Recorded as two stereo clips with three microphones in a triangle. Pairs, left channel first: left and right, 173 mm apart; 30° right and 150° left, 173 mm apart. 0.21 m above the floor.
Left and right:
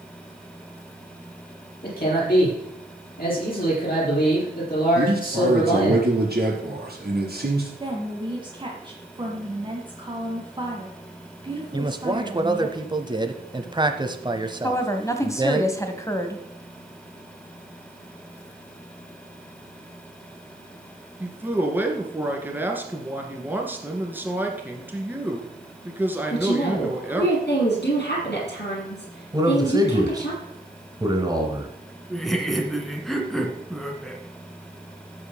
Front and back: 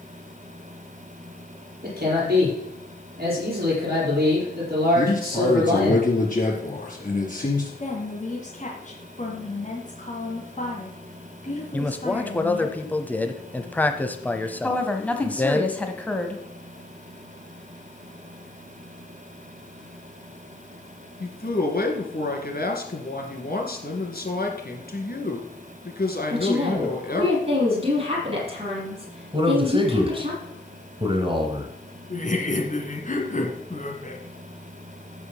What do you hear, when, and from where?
1.8 s a man speaking: 120° left, 6.5 m
5.0 s a man speaking: 70° right, 4.5 m
7.8 s a woman speaking: 40° right, 2 m
11.7 s a man speaking: 95° right, 1.0 m
14.6 s a woman speaking: 40° left, 1.5 m
21.2 s a man speaking: 10° right, 2.5 m
26.3 s a woman speaking: 95° left, 6.5 m
29.3 s a man speaking: 155° right, 2 m
32.1 s laughter: straight ahead, 2.5 m